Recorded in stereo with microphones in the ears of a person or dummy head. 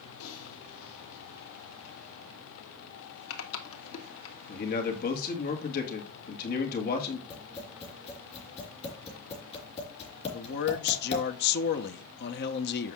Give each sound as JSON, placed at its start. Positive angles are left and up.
{"t": 0.2, "sound": "typing on a keyboard", "side_deg": 75, "distance_m": 1.6}
{"t": 4.5, "sound": "a man speaking", "side_deg": 50, "distance_m": 2.0}
{"t": 7.3, "sound": "tapping", "side_deg": 35, "distance_m": 3.5}
{"t": 10.3, "sound": "a man speaking", "side_deg": 55, "distance_m": 1.2}